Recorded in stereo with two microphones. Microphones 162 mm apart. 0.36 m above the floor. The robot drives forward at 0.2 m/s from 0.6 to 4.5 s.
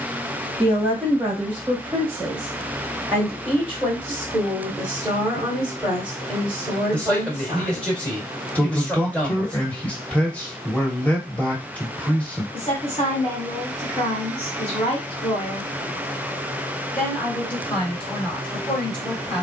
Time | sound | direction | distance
0.6 | a woman speaking | 10° right (ahead or behind) | 1.0 m
6.9 | a man speaking | 10° left (ahead or behind) | 1.5 m
8.6 | a man speaking | 10° left (ahead or behind) | 1.3 m
12.5 | a woman speaking | 40° left (ahead or behind) | 1.4 m
16.9 | a woman speaking | 5° left (ahead or behind) | 1.8 m